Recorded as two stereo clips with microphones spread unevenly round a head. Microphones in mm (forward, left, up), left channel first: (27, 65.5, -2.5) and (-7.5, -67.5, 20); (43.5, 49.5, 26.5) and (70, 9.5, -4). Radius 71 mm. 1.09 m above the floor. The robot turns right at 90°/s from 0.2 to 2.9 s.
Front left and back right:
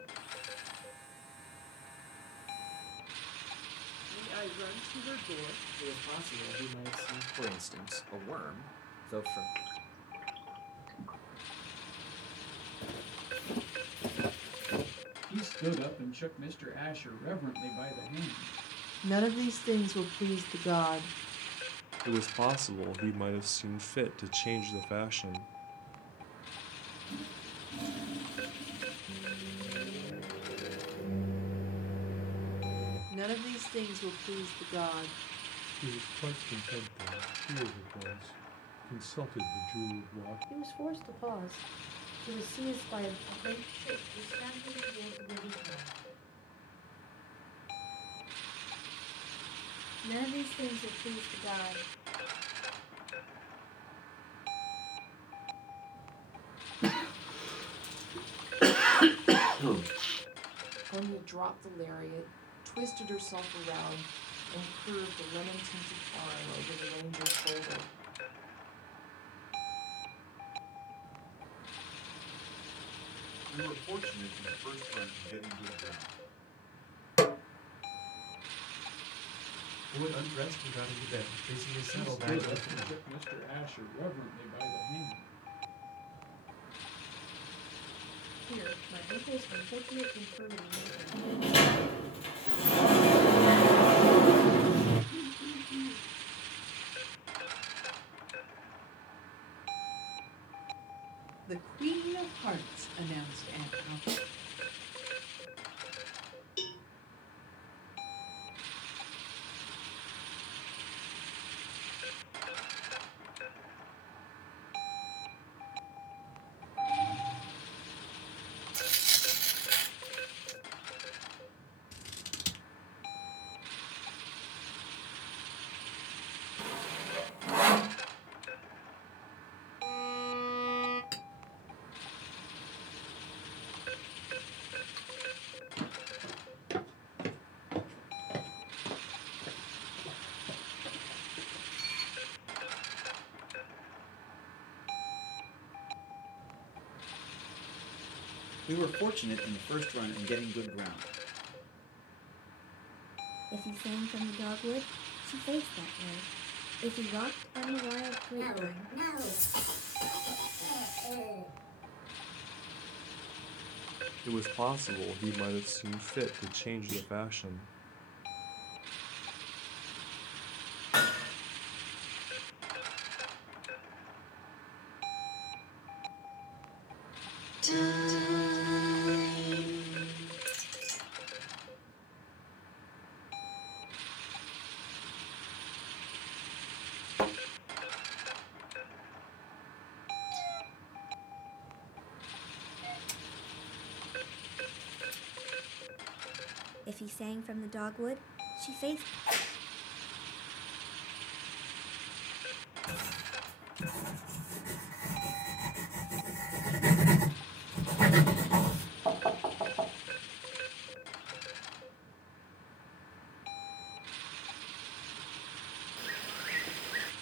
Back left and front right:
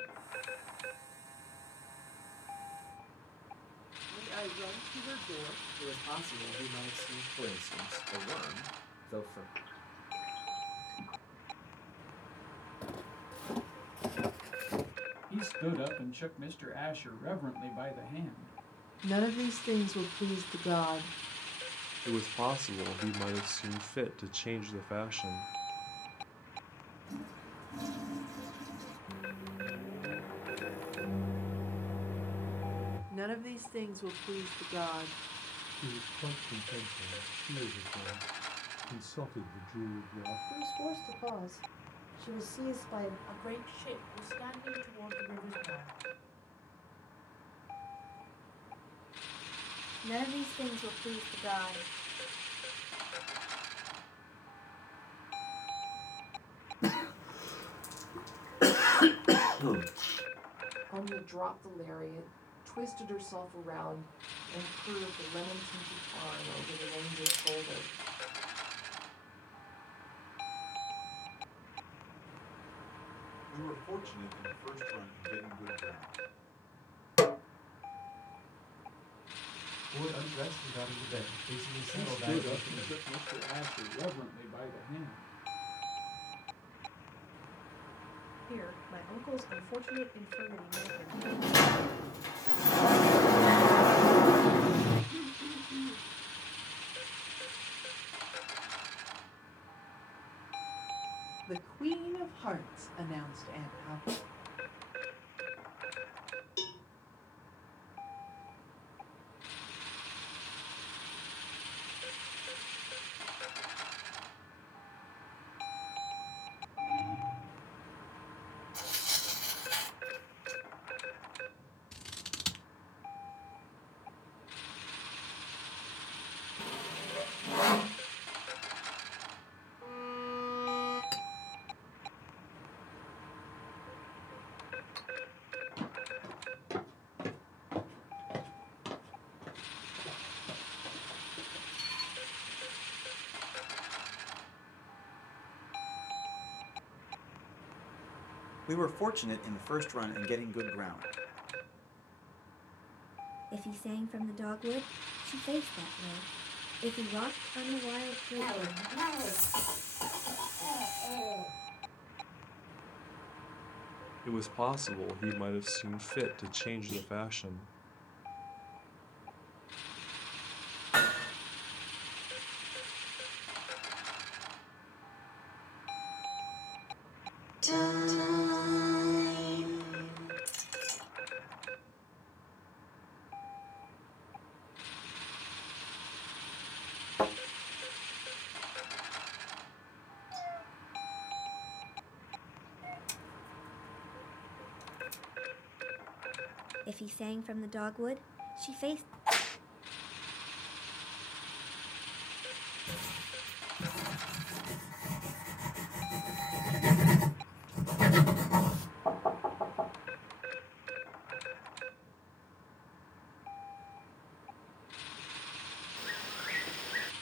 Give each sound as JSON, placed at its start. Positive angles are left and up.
{"t": 4.1, "sound": "a woman speaking", "azimuth_deg": -85, "distance_m": 0.8}
{"t": 5.8, "sound": "a man speaking", "azimuth_deg": 100, "distance_m": 2.0}
{"t": 7.4, "sound": "a man speaking", "azimuth_deg": 165, "distance_m": 0.8}
{"t": 9.6, "sound": "a gasp", "azimuth_deg": 175, "distance_m": 2.0}
{"t": 12.8, "sound": "footsteps", "azimuth_deg": 85, "distance_m": 2.5}
{"t": 15.3, "sound": "a man speaking", "azimuth_deg": 75, "distance_m": 2.5}
{"t": 19.0, "sound": "a woman speaking", "azimuth_deg": 140, "distance_m": 0.6}
{"t": 22.1, "sound": "a man speaking", "azimuth_deg": -75, "distance_m": 0.5}
{"t": 27.1, "sound": "a toilet flushing", "azimuth_deg": -55, "distance_m": 0.9}
{"t": 29.1, "sound": "a microwave", "azimuth_deg": 65, "distance_m": 0.8}
{"t": 33.1, "sound": "a woman speaking", "azimuth_deg": -55, "distance_m": 0.7}
{"t": 35.8, "sound": "a man speaking", "azimuth_deg": 150, "distance_m": 0.6}
{"t": 40.5, "sound": "a woman speaking", "azimuth_deg": 145, "distance_m": 1.1}
{"t": 43.3, "sound": "a woman speaking", "azimuth_deg": 90, "distance_m": 2.5}
{"t": 50.0, "sound": "a woman speaking", "azimuth_deg": 55, "distance_m": 1.9}
{"t": 56.8, "sound": "a cough", "azimuth_deg": 125, "distance_m": 0.5}
{"t": 60.9, "sound": "a woman speaking", "azimuth_deg": -155, "distance_m": 1.5}
{"t": 67.3, "sound": "crushing", "azimuth_deg": 50, "distance_m": 1.2}
{"t": 73.5, "sound": "a man speaking", "azimuth_deg": 165, "distance_m": 2.5}
{"t": 77.2, "sound": "a snare drum", "azimuth_deg": 120, "distance_m": 0.8}
{"t": 79.9, "sound": "a man speaking", "azimuth_deg": -125, "distance_m": 1.8}
{"t": 81.9, "sound": "a man speaking", "azimuth_deg": 105, "distance_m": 1.3}
{"t": 88.5, "sound": "a woman speaking", "azimuth_deg": 90, "distance_m": 1.9}
{"t": 90.7, "sound": "a sliding door", "azimuth_deg": 110, "distance_m": 1.0}
{"t": 95.1, "sound": "throat clearing", "azimuth_deg": 15, "distance_m": 1.0}
{"t": 101.5, "sound": "a woman speaking", "azimuth_deg": -140, "distance_m": 1.4}
{"t": 104.1, "sound": "a snare drum", "azimuth_deg": -155, "distance_m": 0.9}
{"t": 106.6, "sound": "a cowbell", "azimuth_deg": 85, "distance_m": 1.0}
{"t": 116.8, "sound": "an alarm", "azimuth_deg": 155, "distance_m": 2.0}
{"t": 118.7, "sound": "tearing paper", "azimuth_deg": -130, "distance_m": 1.7}
{"t": 121.9, "sound": "scissors", "azimuth_deg": 100, "distance_m": 0.7}
{"t": 126.6, "sound": "sawing", "azimuth_deg": 175, "distance_m": 0.8}
{"t": 129.8, "sound": "a violin", "azimuth_deg": 130, "distance_m": 1.2}
{"t": 131.1, "sound": "a clink", "azimuth_deg": 85, "distance_m": 1.3}
{"t": 135.8, "sound": "footsteps", "azimuth_deg": -95, "distance_m": 1.6}
{"t": 141.7, "sound": "dishes clattering", "azimuth_deg": 170, "distance_m": 2.5}
{"t": 148.7, "sound": "a man speaking", "azimuth_deg": 85, "distance_m": 0.8}
{"t": 153.5, "sound": "a woman speaking", "azimuth_deg": -30, "distance_m": 0.6}
{"t": 158.4, "sound": "a cough", "azimuth_deg": 90, "distance_m": 2.5}
{"t": 164.2, "sound": "a man speaking", "azimuth_deg": -25, "distance_m": 0.5}
{"t": 166.9, "sound": "a clunk", "azimuth_deg": 175, "distance_m": 0.8}
{"t": 170.9, "sound": "hammering", "azimuth_deg": 145, "distance_m": 1.8}
{"t": 177.6, "sound": "singing", "azimuth_deg": 95, "distance_m": 2.5}
{"t": 180.4, "sound": "a clink", "azimuth_deg": 80, "distance_m": 2.5}
{"t": 187.2, "sound": "a thud", "azimuth_deg": 165, "distance_m": 2.5}
{"t": 190.3, "sound": "a cat meowing", "azimuth_deg": -105, "distance_m": 0.6}
{"t": 193.1, "sound": "scissors", "azimuth_deg": 100, "distance_m": 2.0}
{"t": 196.9, "sound": "a woman speaking", "azimuth_deg": -10, "distance_m": 0.5}
{"t": 199.1, "sound": "a crack", "azimuth_deg": 45, "distance_m": 0.9}
{"t": 202.9, "sound": "writing", "azimuth_deg": 150, "distance_m": 2.0}
{"t": 209.1, "sound": "knocking", "azimuth_deg": 180, "distance_m": 1.4}
{"t": 216.0, "sound": "a bird", "azimuth_deg": -15, "distance_m": 0.5}